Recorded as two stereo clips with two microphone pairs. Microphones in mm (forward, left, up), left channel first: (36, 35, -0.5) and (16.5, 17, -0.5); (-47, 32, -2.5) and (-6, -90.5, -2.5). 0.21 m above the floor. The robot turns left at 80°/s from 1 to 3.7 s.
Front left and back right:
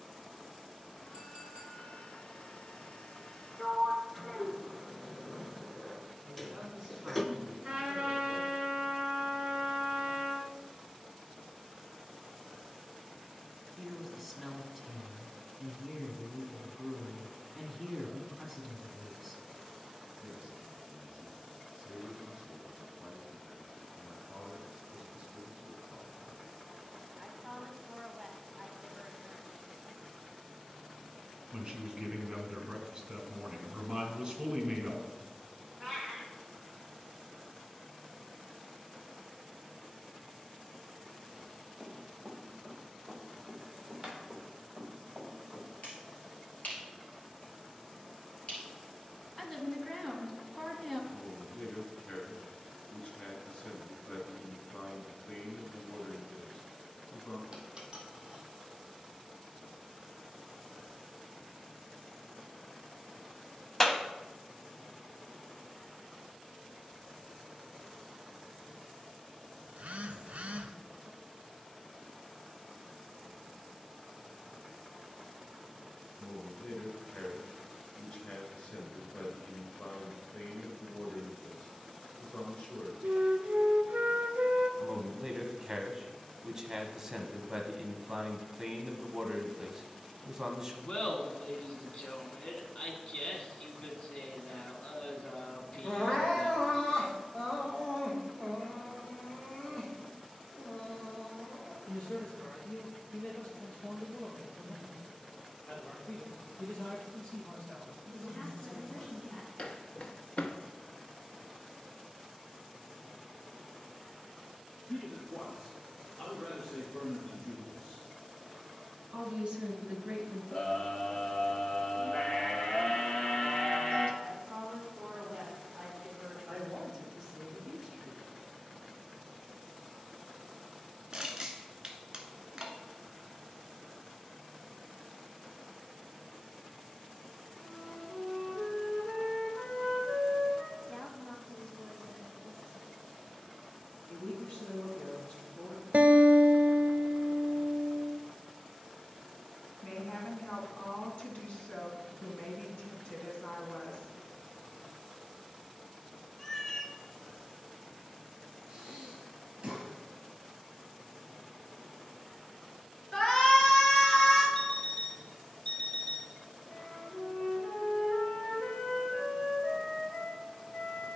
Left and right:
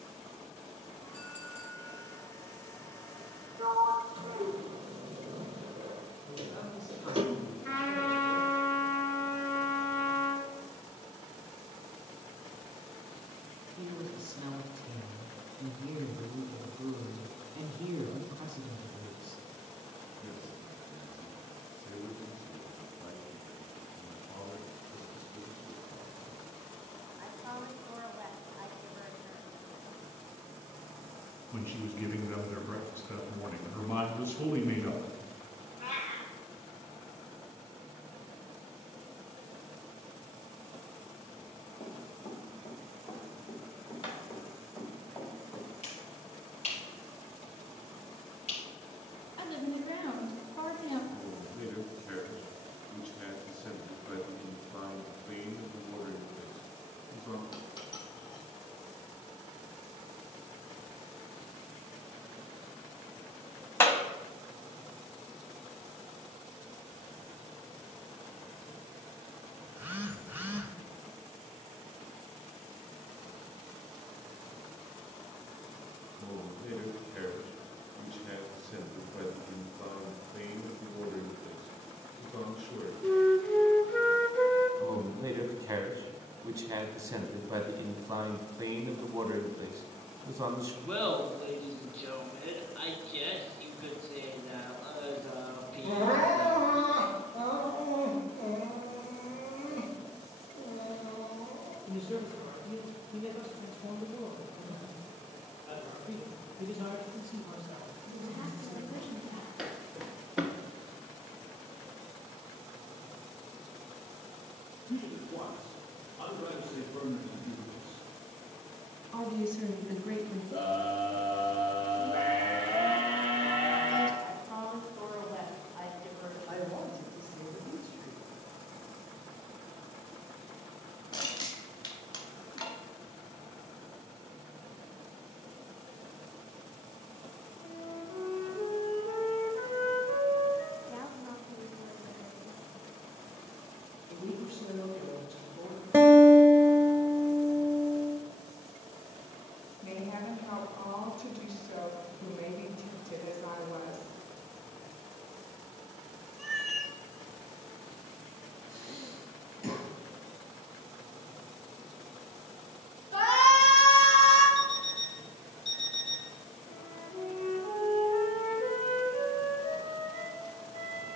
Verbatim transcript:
When she was giving them their breakfast that morning, her mind was fully made up. I live in the ground, far down. Oh, they don't care which hat is simply but when you find the clean and the water in place. Move on. Which had descended by the inclined plane of the water in place, was on the shore. Well, ladies and gentlemen, I guess you could say that was a piece in the service car, you, you let us transform the world. Out of our freedom, we desire to conceive ourselves. It's a half a version, Jack. Greeting at once. I would rather say Bernard than Julius. All do you serve with a great review. Uh, I promised Laura West I'd give her a shot. I wanted to save the beech tree. Doubt not those words are heard this year. A week or so ago, Mister Gordon. May heaven help all to do so who may be tempted as I was.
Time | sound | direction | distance
1.1 | a clink | 70° right | 3.5 m
3.6 | a sliding door | 25° right | 0.8 m
6.2 | a man speaking | 165° left | 1.5 m
7.6 | a trumpet | 175° left | 1.9 m
13.8 | a man speaking | 30° right | 1.6 m
20.2 | a man speaking | 170° left | 2.5 m
27.2 | a woman speaking | 60° right | 1.0 m
31.5 | a man speaking | 170° left | 1.9 m
35.8 | a cat meowing | 125° left | 2 m
41.8 | running footsteps | 125° left | 2.5 m
45.8 | a finger snap | 80° left | 3 m
49.4 | a woman speaking | 120° left | 1.5 m
51.1 | a man speaking | 30° left | 2 m
57.5 | a dropped coin | 165° left | 1.4 m
63.8 | a clap | 90° left | 0.7 m
69.7 | a phone buzzing | 145° right | 0.5 m
76.2 | a man speaking | 30° left | 1.9 m
83.0 | a flute | 170° right | 0.6 m
84.8 | a man speaking | 85° right | 1.1 m
90.8 | laughter | 30° left | 1.7 m
95.8 | crying | 105° left | 2.5 m
101.9 | a man speaking | 100° left | 3 m
108.0 | a woman speaking | 115° left | 3.5 m
109.6 | footsteps | 15° left | 1.0 m
114.9 | a man speaking | 120° left | 3 m
119.1 | a woman speaking | straight behind | 2 m
120.5 | a scream | 65° left | 1.9 m
124.2 | a woman speaking | 170° right | 1.4 m
126.5 | a man speaking | 150° left | 1.2 m
131.1 | crushing | 160° left | 1.1 m
137.6 | a flute | 105° left | 2.5 m
140.8 | a woman speaking | 50° left | 1.0 m
144.1 | a woman speaking | 85° left | 2.5 m
145.9 | a guitar | 145° right | 0.6 m
149.8 | a woman speaking | 80° left | 2.0 m
156.4 | a cat meowing | 15° left | 0.6 m
158.7 | breathing | 175° left | 2.5 m
163.1 | a shout | 85° left | 3.5 m
164.6 | an alarm clock | 20° left | 1.3 m
166.7 | a flute | 90° left | 3 m